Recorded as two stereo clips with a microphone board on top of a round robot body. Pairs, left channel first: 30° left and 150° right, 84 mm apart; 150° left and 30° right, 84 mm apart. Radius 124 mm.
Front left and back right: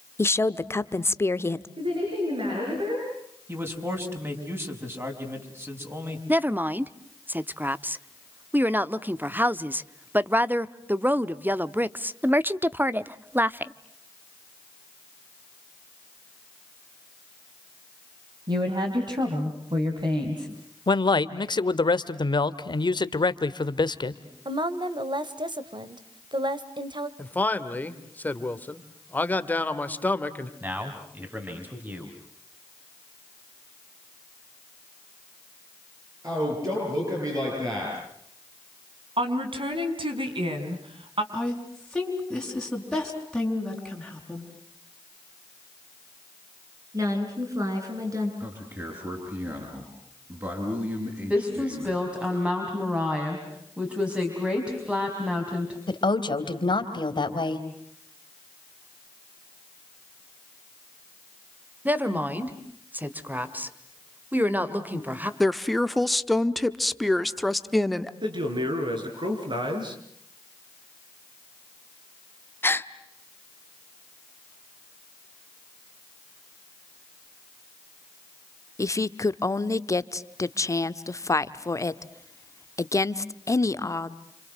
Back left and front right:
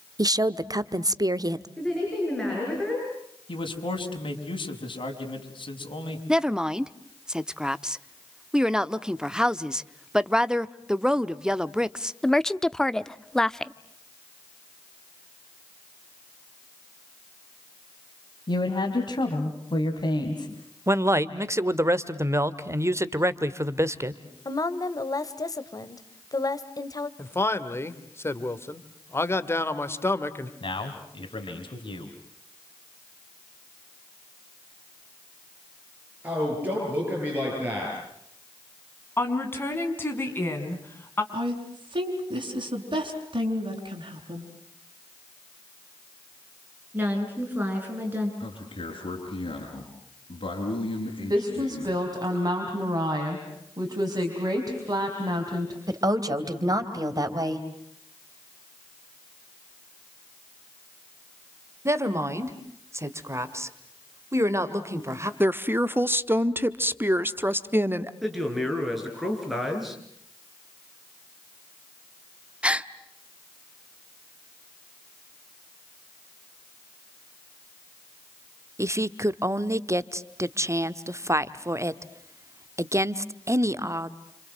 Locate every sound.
0.2 s a woman speaking: 20° right, 1.2 m
1.8 s a woman speaking: 130° right, 9.5 m
3.5 s a man speaking: 150° left, 5 m
6.3 s a woman speaking: 105° right, 0.9 m
12.2 s a woman speaking: 135° right, 0.8 m
18.5 s a woman speaking: straight behind, 3.5 m
20.9 s a man speaking: 20° left, 1.4 m
24.4 s a woman speaking: 170° right, 1.9 m
27.2 s a man speaking: 95° left, 2 m
30.6 s a man speaking: 140° left, 3.5 m
36.2 s a man speaking: 100° right, 10 m
39.2 s a woman speaking: 150° right, 5 m
41.3 s a woman speaking: 55° right, 4.5 m
46.9 s a woman speaking: 100° right, 7 m
48.4 s a man speaking: 155° left, 6 m
51.3 s a woman speaking: 75° right, 4.5 m
55.9 s a woman speaking: 10° left, 3.5 m
61.9 s a woman speaking: 85° right, 2 m
65.4 s a woman speaking: 60° right, 1.3 m
68.2 s a man speaking: 120° right, 6 m
72.6 s a gasp: 25° left, 1.2 m
78.8 s a woman speaking: straight ahead, 1.1 m